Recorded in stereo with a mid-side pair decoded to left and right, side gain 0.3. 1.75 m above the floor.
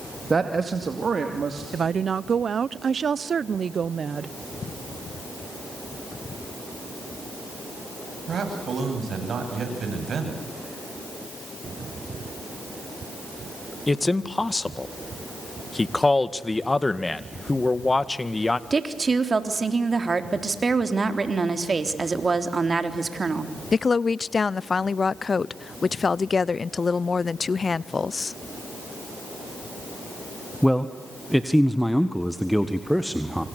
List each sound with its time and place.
0.3 s a man speaking: 45° right, 2.5 m; by 1.6 s 60° right, 3 m
1.7 s a woman speaking: 60° right, 1.0 m
8.3 s a man speaking: 65° right, 9.5 m
13.9 s a man speaking: 25° left, 1.9 m
18.7 s a woman speaking: 40° right, 3.5 m
23.7 s a woman speaking: 50° left, 0.7 m
30.6 s a man speaking: 5° left, 1.7 m